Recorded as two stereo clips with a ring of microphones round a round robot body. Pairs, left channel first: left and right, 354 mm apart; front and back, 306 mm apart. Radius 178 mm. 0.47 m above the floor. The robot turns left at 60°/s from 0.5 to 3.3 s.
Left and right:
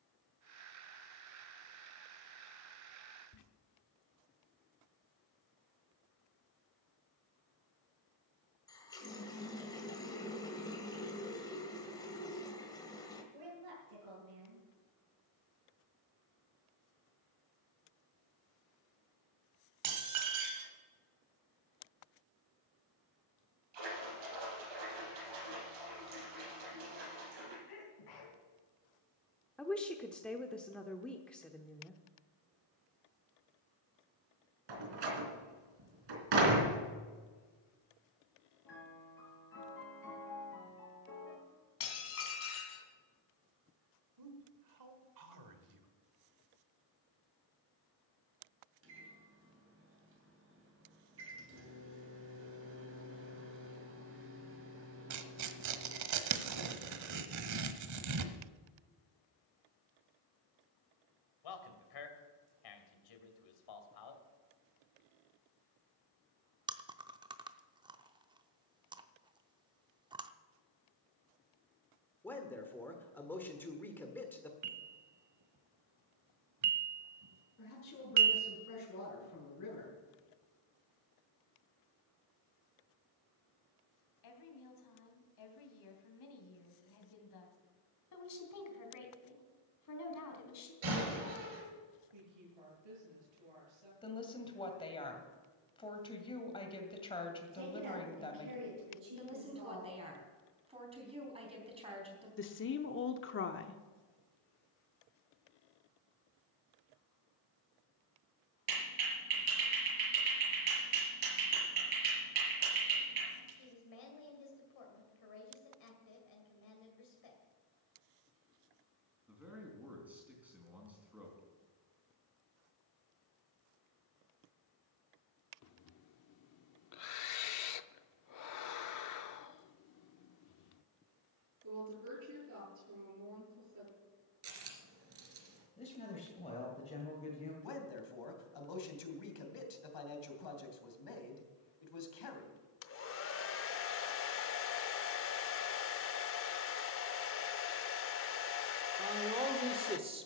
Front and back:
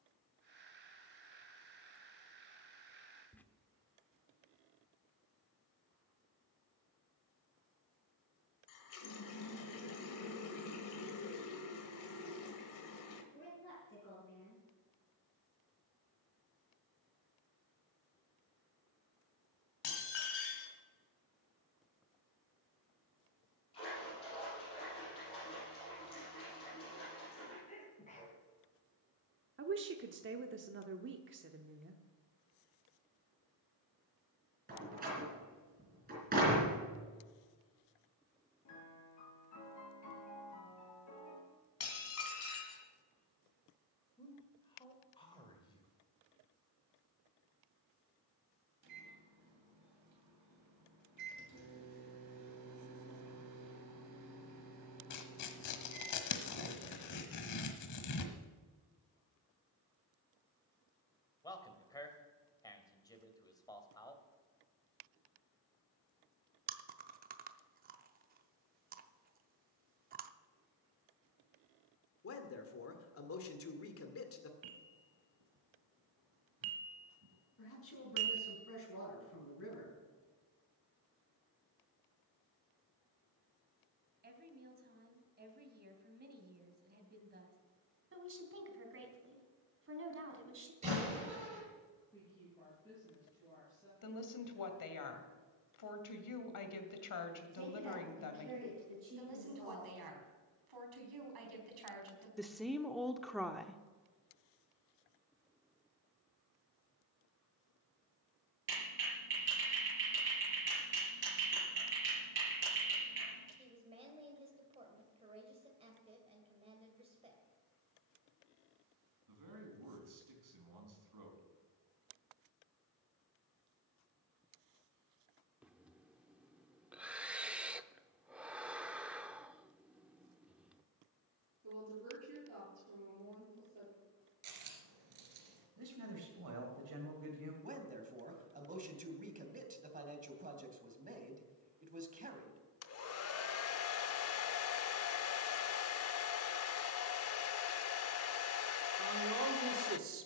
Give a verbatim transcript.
I wish you could stay with us another week, said Amelia. How are you? Welcome, Kirk. Carrington gibbered through his false pout. When, therefore, a motion to recommit the... Perhaps you will bring us some fresh water from the river. Every mealtime, every year, for many years, it had been thus. But we should think of her gravely, for no doubt it was she... We keep our business to ourselves. Then listen to what they are, for to you I give the charge of delivering them. Then listen to what they are, for to you I give the charge of delivering them. The same old cry. He was manly in his deportment, courageous and active, and commanded respect. The very word sticks in one's throat. It will divert your thoughts from a mournful subject. This rather spoiled the general good view. When, therefore, a motion to recommit the financial projects was made, it was carried. I only insist.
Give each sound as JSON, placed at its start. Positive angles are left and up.
{"t": 3.3, "sound": "a squeak", "azimuth_deg": 85, "distance_m": 0.9}
{"t": 8.7, "sound": "a running tap", "azimuth_deg": 10, "distance_m": 1.8}
{"t": 13.3, "sound": "a woman speaking", "azimuth_deg": -80, "distance_m": 7.0}
{"t": 19.8, "sound": "dishes clattering", "azimuth_deg": -50, "distance_m": 2.0}
{"t": 23.7, "sound": "a splash", "azimuth_deg": -75, "distance_m": 6.0}
{"t": 27.7, "sound": "a sneeze", "azimuth_deg": 65, "distance_m": 3.5}
{"t": 29.6, "sound": "a woman speaking", "azimuth_deg": 175, "distance_m": 0.9}
{"t": 34.7, "sound": "a door slam", "azimuth_deg": -110, "distance_m": 3.5}
{"t": 38.6, "sound": "a piano", "azimuth_deg": 30, "distance_m": 4.5}
{"t": 41.8, "sound": "dishes clattering", "azimuth_deg": 40, "distance_m": 3.0}
{"t": 44.2, "sound": "a man speaking", "azimuth_deg": -75, "distance_m": 2.0}
{"t": 48.8, "sound": "a microwave", "azimuth_deg": -140, "distance_m": 2.5}
{"t": 55.1, "sound": "tearing paper", "azimuth_deg": -45, "distance_m": 1.1}
{"t": 61.4, "sound": "a man speaking", "azimuth_deg": 75, "distance_m": 2.5}
{"t": 66.7, "sound": "chewing", "azimuth_deg": -155, "distance_m": 0.5}
{"t": 72.2, "sound": "a man speaking", "azimuth_deg": 10, "distance_m": 1.8}
{"t": 74.6, "sound": "a bell", "azimuth_deg": -135, "distance_m": 0.8}
{"t": 77.6, "sound": "a man speaking", "azimuth_deg": 35, "distance_m": 6.0}
{"t": 84.2, "sound": "a woman speaking", "azimuth_deg": 120, "distance_m": 2.5}
{"t": 88.1, "sound": "a woman speaking", "azimuth_deg": 135, "distance_m": 3.5}
{"t": 90.8, "sound": "a door slam", "azimuth_deg": -105, "distance_m": 8.0}
{"t": 92.1, "sound": "a woman speaking", "azimuth_deg": -80, "distance_m": 8.0}
{"t": 94.0, "sound": "a woman speaking", "azimuth_deg": 15, "distance_m": 2.5}
{"t": 97.5, "sound": "a woman speaking", "azimuth_deg": -130, "distance_m": 7.0}
{"t": 99.2, "sound": "a woman speaking", "azimuth_deg": -165, "distance_m": 3.5}
{"t": 102.4, "sound": "a woman speaking", "azimuth_deg": 90, "distance_m": 0.8}
{"t": 108.7, "sound": "a clap", "azimuth_deg": -120, "distance_m": 7.5}
{"t": 113.6, "sound": "a woman speaking", "azimuth_deg": 110, "distance_m": 2.5}
{"t": 119.3, "sound": "a man speaking", "azimuth_deg": -175, "distance_m": 4.0}
{"t": 125.6, "sound": "breathing", "azimuth_deg": 95, "distance_m": 0.6}
{"t": 131.6, "sound": "a woman speaking", "azimuth_deg": -130, "distance_m": 8.5}
{"t": 134.4, "sound": "a dropped coin", "azimuth_deg": -145, "distance_m": 2.5}
{"t": 135.8, "sound": "a man speaking", "azimuth_deg": 160, "distance_m": 2.5}
{"t": 137.6, "sound": "a man speaking", "azimuth_deg": 115, "distance_m": 2.5}
{"t": 142.8, "sound": "a hair dryer", "azimuth_deg": 40, "distance_m": 0.7}
{"t": 149.0, "sound": "a man speaking", "azimuth_deg": -160, "distance_m": 1.3}